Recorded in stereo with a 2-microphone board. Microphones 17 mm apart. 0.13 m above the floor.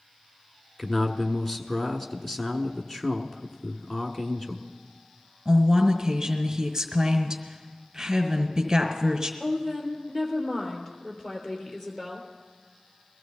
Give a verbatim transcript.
Could not have been more surprised at the sound of the trump of the archangel. On one occasion he exclaimed, "Heaven begat virtue." "Oh, then, never mind," replied Lady Isabel.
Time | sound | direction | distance
0.8 | a man speaking | 20° left (ahead or behind) | 1.2 m
5.5 | a woman speaking | 25° right (ahead or behind) | 1.5 m
9.4 | a woman speaking | 40° left (ahead or behind) | 3.5 m